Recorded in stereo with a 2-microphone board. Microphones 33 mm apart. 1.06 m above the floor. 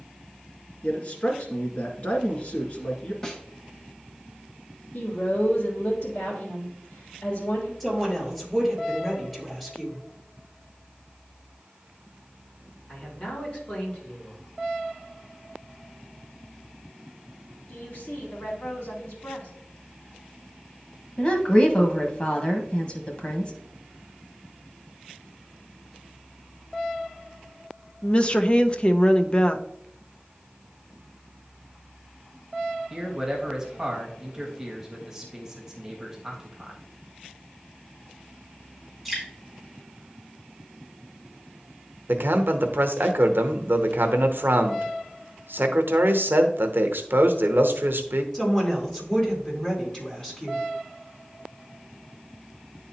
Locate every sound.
0.8 s a man speaking: 50° left (ahead or behind), 1.9 m
3.2 s a snare drum: 20° left (ahead or behind), 1.0 m
4.9 s a woman speaking: 80° left, 2 m
7.8 s a woman speaking: 5° left (ahead or behind), 3.5 m
12.9 s a man speaking: 35° left (ahead or behind), 3 m
17.7 s a woman speaking: 80° left, 3 m
21.2 s a woman speaking: 35° left (ahead or behind), 1.3 m
28.0 s a woman speaking: 30° left (ahead or behind), 0.6 m
32.9 s a man speaking: 20° right (ahead or behind), 1.4 m
39.0 s dripping: 10° left (ahead or behind), 4 m
42.1 s a man speaking: 85° right, 0.8 m
48.3 s a woman speaking: 15° left (ahead or behind), 2.5 m